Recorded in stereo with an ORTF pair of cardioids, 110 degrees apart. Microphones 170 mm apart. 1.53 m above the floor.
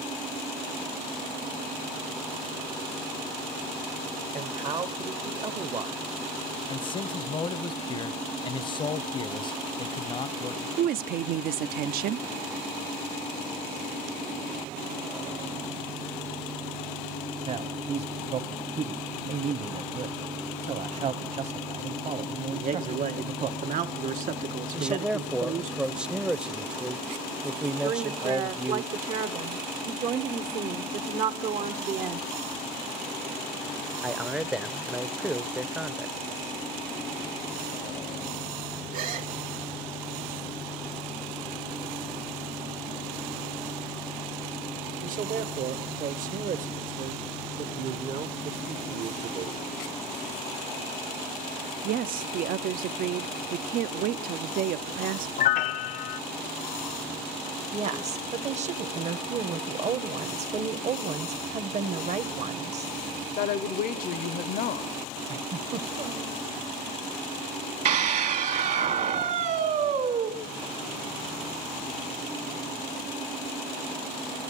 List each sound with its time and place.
4.3 s a man speaking: 40° right, 0.9 m
6.7 s a man speaking: 30° left, 0.7 m
10.8 s a woman speaking: 65° right, 0.6 m
17.5 s a man speaking: 45° right, 1.2 m
22.5 s a man speaking: 55° right, 1.8 m
24.7 s a man speaking: 5° right, 0.6 m
27.8 s a woman speaking: 60° right, 1.1 m
34.0 s a man speaking: 5° right, 0.6 m
38.9 s a gasp: 55° right, 1.6 m
45.0 s a man speaking: 55° right, 1.1 m
47.8 s a man speaking: 50° right, 0.9 m
51.8 s a woman speaking: 60° right, 0.6 m
55.4 s a piano: 60° left, 0.9 m
57.7 s a woman speaking: 45° right, 1.0 m
63.4 s a woman speaking: 65° left, 0.8 m
65.3 s a giggle: 40° right, 1.0 m
67.8 s a scream: 55° right, 1.9 m